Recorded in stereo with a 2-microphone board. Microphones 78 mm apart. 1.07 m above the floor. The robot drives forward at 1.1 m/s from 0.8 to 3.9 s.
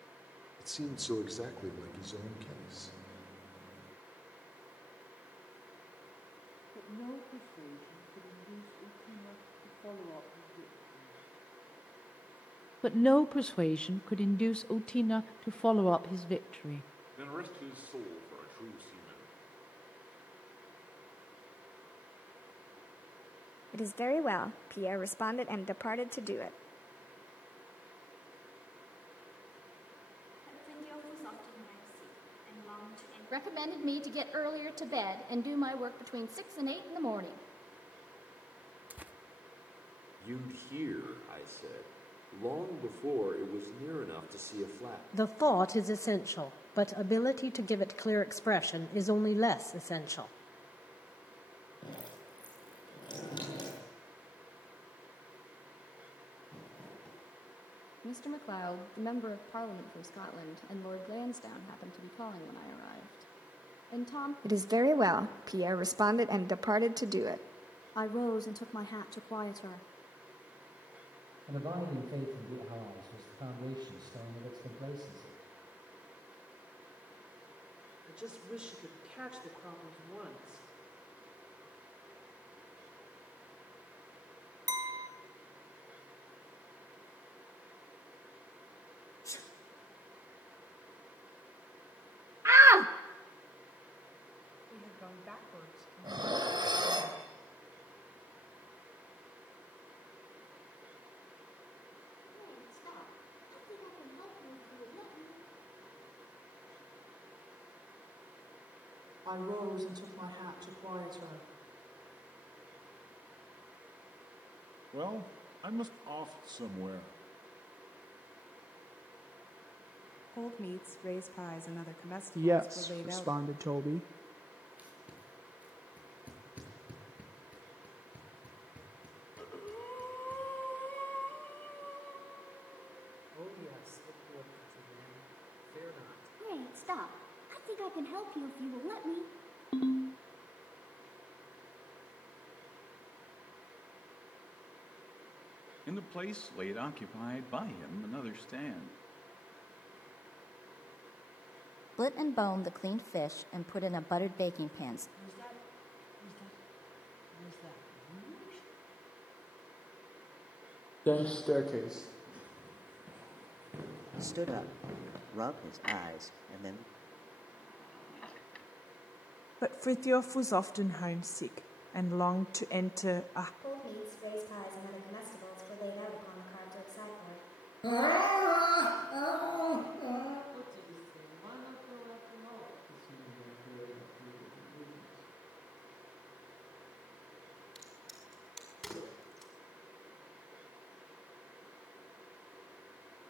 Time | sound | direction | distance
0.6 | a man speaking | centre (ahead or behind) | 1.7 m
6.8 | a woman speaking | 35° left (ahead or behind) | 2 m
12.8 | a woman speaking | 15° left (ahead or behind) | 0.6 m
17.2 | a man speaking | 20° right (ahead or behind) | 3 m
23.7 | a woman speaking | 30° left (ahead or behind) | 0.6 m
30.5 | a woman speaking | 10° left (ahead or behind) | 7.5 m
33.3 | a woman speaking | 50° right (ahead or behind) | 1.8 m
38.9 | tearing paper | 20° right (ahead or behind) | 0.5 m
40.2 | a man speaking | 35° right (ahead or behind) | 3 m
45.1 | a woman speaking | 45° left (ahead or behind) | 1.0 m
51.8 | dripping | 75° left (ahead or behind) | 9.5 m
56.4 | crumpling | 15° left (ahead or behind) | 6.5 m
58.0 | a woman speaking | 60° left (ahead or behind) | 1.2 m
64.4 | a woman speaking | 55° right (ahead or behind) | 1.1 m
68.0 | a woman speaking | 60° left (ahead or behind) | 1.5 m
71.5 | a man speaking | 75° right (ahead or behind) | 4 m
78.1 | a woman speaking | 15° right (ahead or behind) | 3.5 m
84.7 | a clink | 60° right (ahead or behind) | 1.9 m
89.2 | a sneeze | 50° left (ahead or behind) | 2 m
92.5 | a shout | 40° right (ahead or behind) | 0.8 m
94.7 | a woman speaking | 5° right (ahead or behind) | 5 m
96.0 | dishes clattering | 80° right | 4 m
102.3 | a woman speaking | 55° left (ahead or behind) | 4 m
109.2 | a woman speaking | 70° right (ahead or behind) | 5 m
114.9 | a man speaking | 70° right (ahead or behind) | 1.8 m
120.3 | a woman speaking | 30° left (ahead or behind) | 1.2 m
122.3 | a woman speaking | 40° right (ahead or behind) | 0.8 m
124.8 | tape being pulled | 20° right (ahead or behind) | 7 m
129.4 | breathing | 20° left (ahead or behind) | 2.5 m
133.3 | a man speaking | 35° right (ahead or behind) | 4 m
136.4 | a woman speaking | 30° right (ahead or behind) | 2.5 m
139.7 | a ringtone | 75° left (ahead or behind) | 1.7 m
145.9 | a man speaking | 15° left (ahead or behind) | 1.5 m
152.0 | a woman speaking | 40° left (ahead or behind) | 0.6 m
155.2 | a woman speaking | 15° left (ahead or behind) | 6.5 m
161.1 | footsteps | 25° left (ahead or behind) | 1.3 m
164.2 | a man speaking | 45° right (ahead or behind) | 1.2 m
165.8 | a clunk | 15° left (ahead or behind) | 1.6 m
169.6 | a woman speaking | 45° left (ahead or behind) | 0.9 m
173.6 | a woman speaking | 65° left (ahead or behind) | 5 m
177.8 | crying | 85° left | 6 m
180.5 | a woman speaking | 65° right (ahead or behind) | 9.5 m
182.9 | a man speaking | 55° left (ahead or behind) | 10 m
187.8 | a crack | 5° left (ahead or behind) | 6.5 m